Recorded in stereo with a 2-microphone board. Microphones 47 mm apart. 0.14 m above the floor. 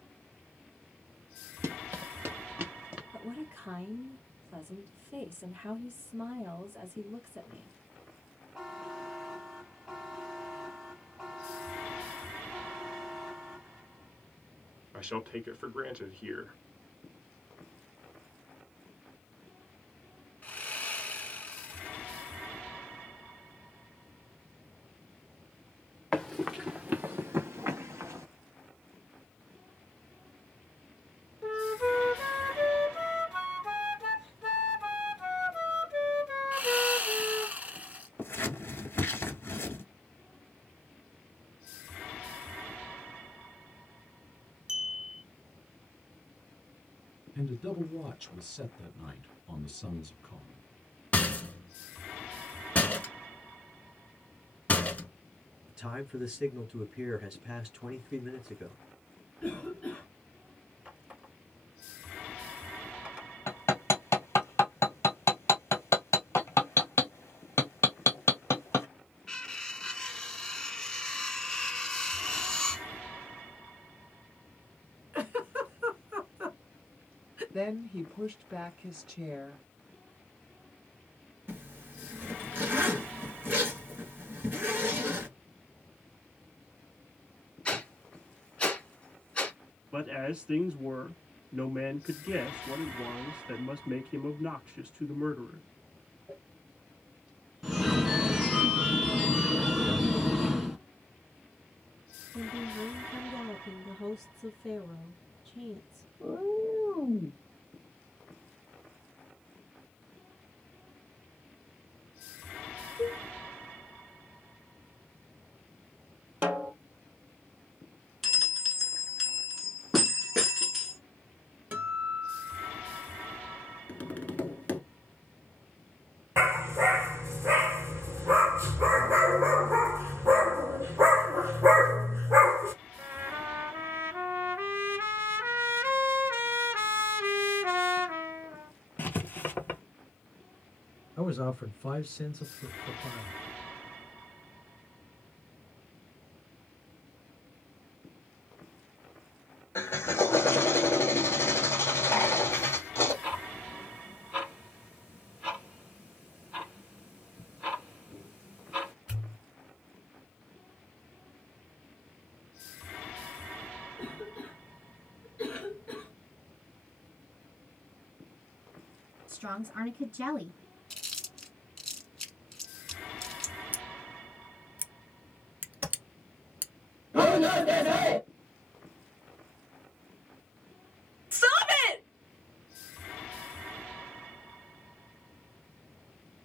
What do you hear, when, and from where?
1.6 s running footsteps: 80° right, 0.8 m; by 3.0 s 25° right (ahead or behind), 1.0 m
3.1 s a woman speaking: 40° right (ahead or behind), 1.4 m
8.6 s a buzzer: 10° right (ahead or behind), 0.9 m
14.9 s a man speaking: 25° right (ahead or behind), 1.3 m
20.4 s sawing: 30° left (ahead or behind), 0.8 m
26.1 s running footsteps: 15° left (ahead or behind), 0.6 m; by 28.3 s 80° right, 1.0 m
31.4 s a flute: 15° right (ahead or behind), 1.2 m
36.5 s sawing: 35° right (ahead or behind), 0.6 m
38.2 s scissors: 50° left (ahead or behind), 0.9 m
44.7 s a clink: 15° right (ahead or behind), 0.9 m
47.4 s a man speaking: centre (ahead or behind), 1.9 m
51.1 s a rattle: 30° left (ahead or behind), 1.0 m
55.7 s a man speaking: 20° right (ahead or behind), 1.9 m
59.4 s a cough: 15° left (ahead or behind), 1.5 m
60.9 s a running tap: 20° right (ahead or behind), 1.2 m
63.5 s hammering: 75° left (ahead or behind), 0.9 m
69.3 s cutlery clinking: 10° left (ahead or behind), 0.6 m
75.1 s a giggle: 35° right (ahead or behind), 1.1 m
77.5 s a woman speaking: 15° right (ahead or behind), 1.1 m
81.5 s a zipper: 45° right (ahead or behind), 2 m
87.7 s a whoosh: 20° left (ahead or behind), 1.1 m
89.9 s a man speaking: 20° right (ahead or behind), 1.5 m
96.3 s crumpling: 20° right (ahead or behind), 1.7 m
97.6 s a phone ringing: 5° right (ahead or behind), 0.7 m
102.3 s a woman speaking: centre (ahead or behind), 1.9 m
106.2 s a cat meowing: 10° right (ahead or behind), 0.5 m
113.0 s a cowbell: 50° left (ahead or behind), 0.7 m
116.4 s a snare drum: 35° right (ahead or behind), 1.1 m
118.2 s a bell: centre (ahead or behind), 0.9 m
121.7 s a guitar: 35° right (ahead or behind), 1.4 m
123.9 s tapping: 35° left (ahead or behind), 0.7 m
126.4 s a dog barking: 75° right (ahead or behind), 1.3 m
133.0 s a trumpet: 55° right (ahead or behind), 0.6 m
139.0 s writing: 40° left (ahead or behind), 0.5 m
141.2 s a man speaking: 20° left (ahead or behind), 1.7 m
149.8 s a drill: 60° left (ahead or behind), 0.9 m
153.2 s ticking: 25° right (ahead or behind), 1.7 m
159.1 s a pop: 15° right (ahead or behind), 1.8 m
164.0 s a cough: 25° left (ahead or behind), 1.7 m
169.3 s a woman speaking: 45° right (ahead or behind), 2 m
170.9 s chewing: 10° left (ahead or behind), 0.8 m
173.7 s scissors: 35° right (ahead or behind), 0.5 m
175.8 s tapping: 50° right (ahead or behind), 1.5 m
177.1 s a shout: 30° right (ahead or behind), 1.5 m
181.3 s a shout: 40° right (ahead or behind), 2 m